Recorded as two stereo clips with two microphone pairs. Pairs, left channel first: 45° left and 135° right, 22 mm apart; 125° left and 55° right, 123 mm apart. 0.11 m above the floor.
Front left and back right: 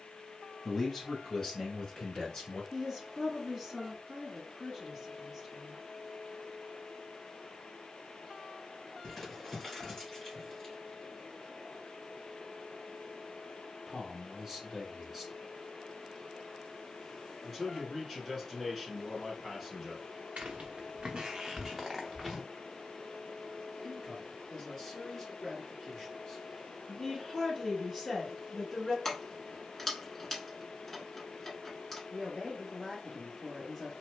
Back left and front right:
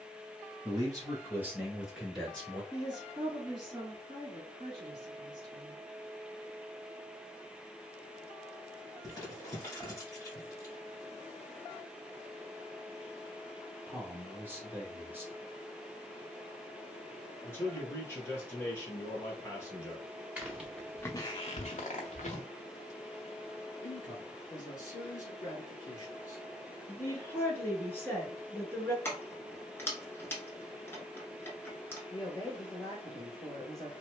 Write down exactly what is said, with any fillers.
The leaves were glistening with condensed moisture. He has probably some private prejudice against me. Palm was dazed. Until you reach your destination, you are my passenger. Income is a series of gratifications. Need hardly be said that the rep... We obeyed with alacrity, for it was our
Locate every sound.
0.7 s a man speaking: 25° right, 1.7 m; by 2.6 s 70° left, 1.5 m
2.7 s a woman speaking: 50° right, 1.4 m
9.0 s crumpling: 115° left, 1.6 m
13.9 s a man speaking: 100° right, 1.1 m
17.4 s a man speaking: 115° left, 1.7 m
20.4 s footsteps: 130° right, 0.7 m; by 22.4 s 125° left, 1.0 m
23.8 s a man speaking: 90° left, 1.9 m
26.9 s a woman speaking: 135° left, 1.3 m
29.1 s keys jangling: 110° left, 0.8 m
32.1 s a woman speaking: 160° left, 1.4 m